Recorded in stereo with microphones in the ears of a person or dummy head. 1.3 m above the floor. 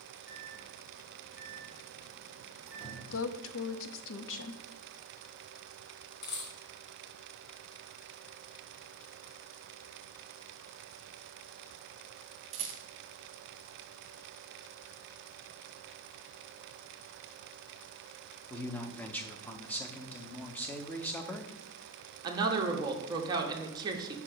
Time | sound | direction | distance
0.3 | a microwave | 10° right (ahead or behind) | 1.2 m
3.1 | a woman speaking | 75° left (ahead or behind) | 0.5 m
6.2 | a dropped coin | 65° left (ahead or behind) | 1.2 m
12.5 | a rattle | 35° right (ahead or behind) | 0.8 m
18.5 | a man speaking | 10° left (ahead or behind) | 0.6 m
22.2 | a woman speaking | 25° right (ahead or behind) | 0.9 m